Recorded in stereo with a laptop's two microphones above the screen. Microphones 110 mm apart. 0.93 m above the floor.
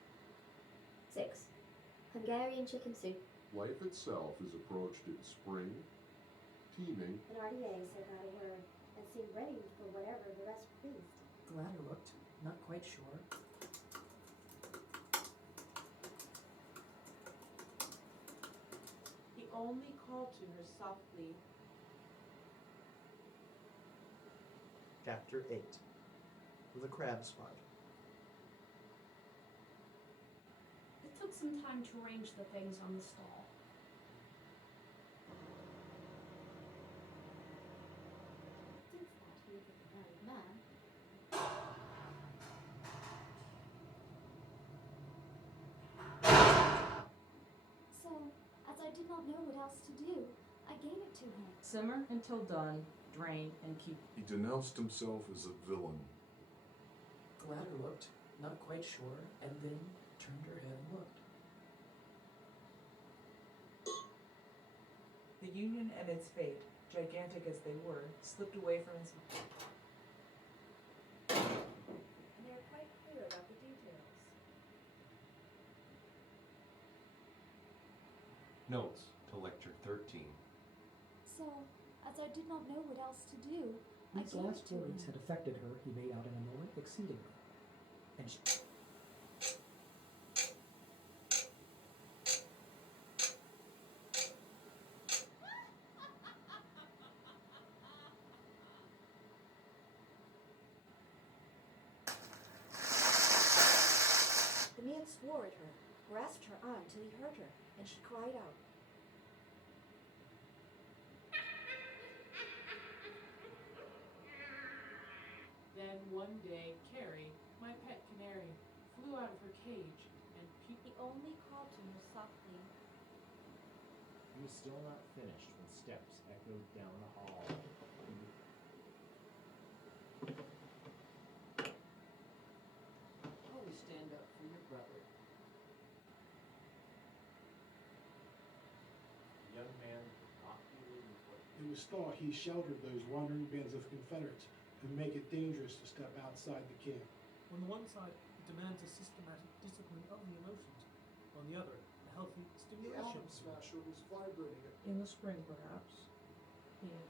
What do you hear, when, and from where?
1.1 s a woman speaking: 20° left (ahead or behind), 1.7 m
3.5 s a man speaking: 40° right (ahead or behind), 0.6 m
7.3 s a woman speaking: 50° right (ahead or behind), 2.0 m
11.5 s a man speaking: 25° right (ahead or behind), 0.8 m
13.3 s typing on a keyboard: 15° right (ahead or behind), 1.0 m
19.4 s a woman speaking: 5° left (ahead or behind), 1.8 m
25.0 s a man speaking: 25° left (ahead or behind), 0.6 m
31.0 s a woman speaking: 70° left (ahead or behind), 1.4 m
35.3 s a microwave: 20° right (ahead or behind), 0.7 m
38.9 s a woman speaking: 40° left (ahead or behind), 1.1 m
41.3 s a door slam: 5° left (ahead or behind), 1.6 m
47.9 s a woman speaking: 45° left (ahead or behind), 1.0 m
51.6 s a woman speaking: 25° right (ahead or behind), 0.6 m
54.2 s a man speaking: 15° right (ahead or behind), 1.0 m
57.4 s a man speaking: 45° left (ahead or behind), 1.4 m
63.9 s a cowbell: 30° left (ahead or behind), 0.6 m
65.4 s a woman speaking: 20° left (ahead or behind), 1.0 m
69.3 s a door slam: 60° right (ahead or behind), 1.1 m
72.4 s a woman speaking: 70° right (ahead or behind), 1.3 m
78.7 s a man speaking: 30° right (ahead or behind), 1.6 m
81.3 s a woman speaking: 50° right (ahead or behind), 0.5 m
84.1 s a man speaking: 50° right (ahead or behind), 0.7 m
88.5 s ticking: 55° right (ahead or behind), 1.2 m
95.4 s a giggle: 30° left (ahead or behind), 0.9 m
102.1 s crumpling: 25° right (ahead or behind), 0.5 m
104.8 s a woman speaking: 10° right (ahead or behind), 1.3 m
111.3 s laughter: 15° right (ahead or behind), 0.7 m
115.7 s a woman speaking: 20° left (ahead or behind), 1.3 m
120.8 s a woman speaking: 55° right (ahead or behind), 0.6 m
124.3 s a man speaking: 55° right (ahead or behind), 0.7 m
127.3 s a drawer: 5° left (ahead or behind), 0.8 m
133.5 s a woman speaking: 55° right (ahead or behind), 2 m
139.4 s a man speaking: 35° right (ahead or behind), 1.9 m
141.6 s a man speaking: 10° left (ahead or behind), 1.5 m
147.5 s a man speaking: 40° right (ahead or behind), 0.5 m
152.8 s a woman speaking: centre (ahead or behind), 1.6 m
154.8 s a woman speaking: 35° right (ahead or behind), 0.8 m